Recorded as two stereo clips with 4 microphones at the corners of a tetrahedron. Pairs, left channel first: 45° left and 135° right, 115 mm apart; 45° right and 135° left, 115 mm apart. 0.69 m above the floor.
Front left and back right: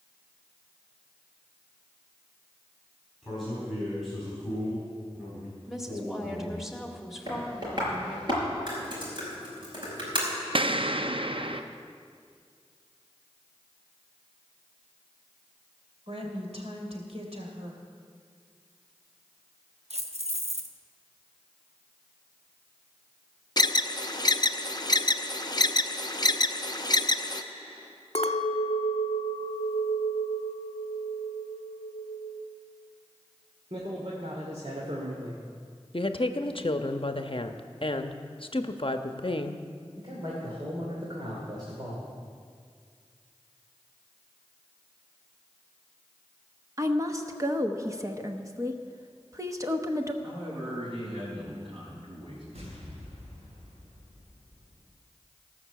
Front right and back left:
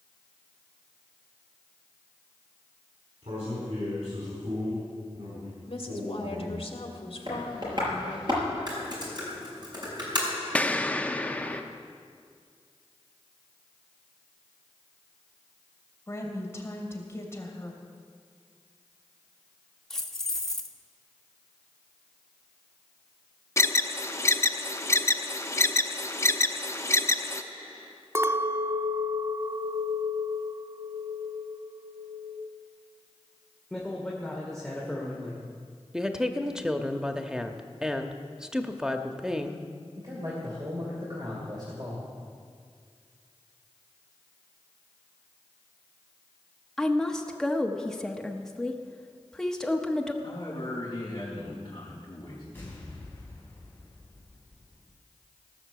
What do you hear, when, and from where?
3.2 s a man speaking: 135° left, 4.5 m
5.7 s a woman speaking: 45° right, 1.7 m
7.3 s tapping: straight behind, 5 m
8.7 s typing on a keyboard: straight behind, 5 m
10.6 s an explosion: 120° right, 0.5 m
16.1 s a woman speaking: 110° right, 2.5 m
19.9 s keys jangling: 130° right, 0.9 m
23.6 s an alarm: 10° left, 0.5 m
28.1 s a clink: 75° left, 1.1 m
33.7 s a man speaking: 130° right, 1.8 m
35.9 s a woman speaking: 55° left, 0.8 m
40.0 s a man speaking: straight behind, 2.5 m
46.8 s a woman speaking: 125° right, 0.9 m
50.2 s a man speaking: 100° right, 5 m
52.5 s an explosion: 120° right, 3.5 m